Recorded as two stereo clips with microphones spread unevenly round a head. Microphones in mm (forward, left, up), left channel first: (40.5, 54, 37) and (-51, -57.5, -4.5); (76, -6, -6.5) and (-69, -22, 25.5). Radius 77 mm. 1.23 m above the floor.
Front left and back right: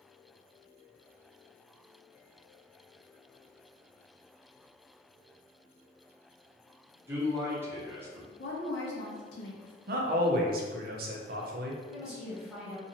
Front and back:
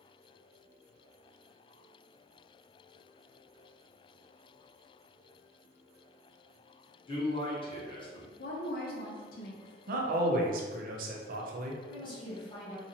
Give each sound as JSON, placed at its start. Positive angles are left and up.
{"t": 7.1, "sound": "a man speaking", "azimuth_deg": -50, "distance_m": 0.9}
{"t": 8.4, "sound": "a woman speaking", "azimuth_deg": 40, "distance_m": 0.6}
{"t": 9.9, "sound": "a man speaking", "azimuth_deg": -140, "distance_m": 0.6}
{"t": 11.9, "sound": "a woman speaking", "azimuth_deg": -50, "distance_m": 1.4}